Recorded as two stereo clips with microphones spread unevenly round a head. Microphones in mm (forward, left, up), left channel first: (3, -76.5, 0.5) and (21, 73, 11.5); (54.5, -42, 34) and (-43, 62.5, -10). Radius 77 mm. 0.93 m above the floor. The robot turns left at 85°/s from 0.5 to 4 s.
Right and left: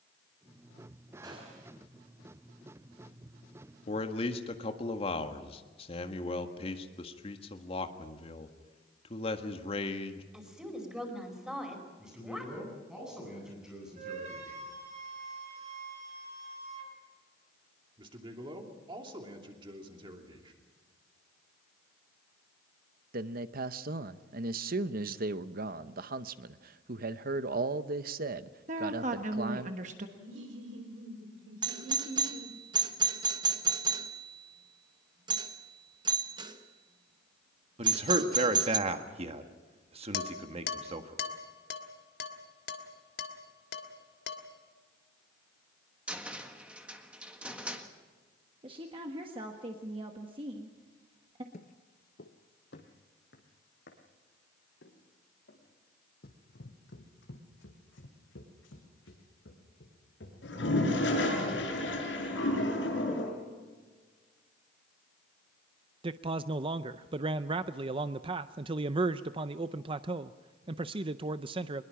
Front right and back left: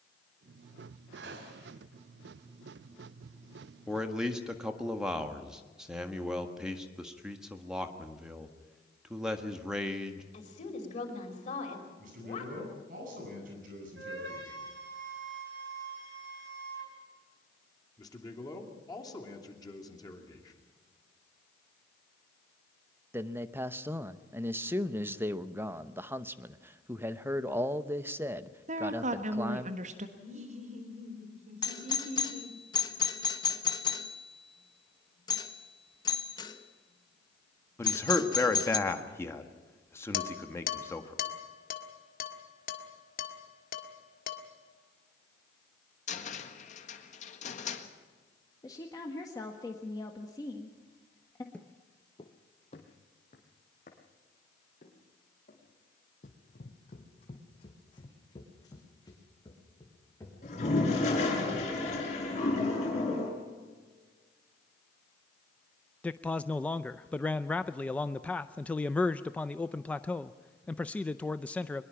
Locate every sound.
1.2 s a gunshot: 150° left, 4 m; by 1.7 s 110° left, 4 m
3.9 s a man speaking: 135° right, 1.6 m; by 10.2 s 150° right, 1.6 m
10.3 s a woman speaking: straight ahead, 5 m
12.0 s a man speaking: 170° left, 8.5 m
13.9 s a flute: 130° left, 4.5 m
18.0 s a man speaking: 25° left, 3 m
23.1 s a man speaking: 75° left, 0.9 m
28.7 s a woman speaking: 125° left, 1.4 m
30.2 s laughter: 95° left, 3.5 m
31.6 s a doorbell: 25° left, 1.3 m
37.8 s a man speaking: 30° left, 1.6 m
40.1 s dishes clattering: 85° right, 1.9 m
46.1 s a cupboard door: straight ahead, 1.7 m
48.6 s a woman speaking: 25° left, 1.6 m
51.5 s footsteps: 100° right, 1.1 m; by 56.1 s 85° right, 6.5 m
56.2 s running footsteps: 70° right, 2.5 m; by 60.3 s 120° right, 6 m
60.4 s a toilet flushing: 95° right, 8 m
66.0 s a man speaking: 55° left, 0.5 m